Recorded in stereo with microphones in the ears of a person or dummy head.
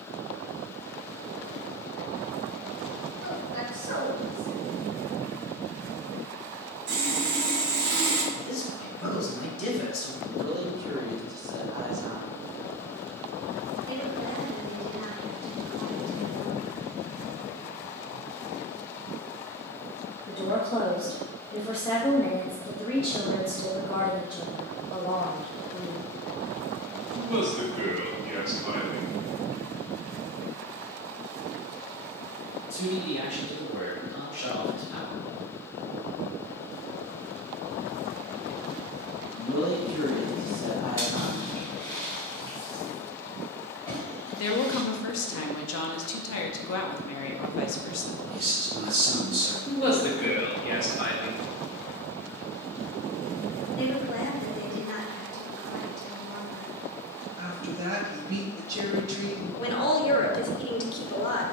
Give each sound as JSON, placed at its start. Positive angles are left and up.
{"t": 3.2, "sound": "a woman speaking", "side_deg": -10, "distance_m": 1.6}
{"t": 6.9, "sound": "sawing", "side_deg": -55, "distance_m": 0.8}
{"t": 8.3, "sound": "a man speaking", "side_deg": 75, "distance_m": 1.4}
{"t": 10.2, "sound": "a man speaking", "side_deg": -20, "distance_m": 0.5}
{"t": 13.8, "sound": "a woman speaking", "side_deg": 15, "distance_m": 1.6}
{"t": 20.3, "sound": "a woman speaking", "side_deg": 30, "distance_m": 1.1}
{"t": 27.1, "sound": "a man speaking", "side_deg": -25, "distance_m": 1.5}
{"t": 32.7, "sound": "a man speaking", "side_deg": 75, "distance_m": 1.7}
{"t": 39.3, "sound": "a man speaking", "side_deg": 75, "distance_m": 1.7}
{"t": 41.0, "sound": "a splash", "side_deg": 20, "distance_m": 1.7}
{"t": 44.3, "sound": "a woman speaking", "side_deg": 85, "distance_m": 0.5}
{"t": 48.2, "sound": "a man speaking", "side_deg": -30, "distance_m": 1.3}
{"t": 49.7, "sound": "a man speaking", "side_deg": 45, "distance_m": 0.8}
{"t": 53.8, "sound": "a woman speaking", "side_deg": 60, "distance_m": 0.9}
{"t": 57.4, "sound": "a woman speaking", "side_deg": -20, "distance_m": 0.5}
{"t": 59.6, "sound": "a woman speaking", "side_deg": 30, "distance_m": 0.6}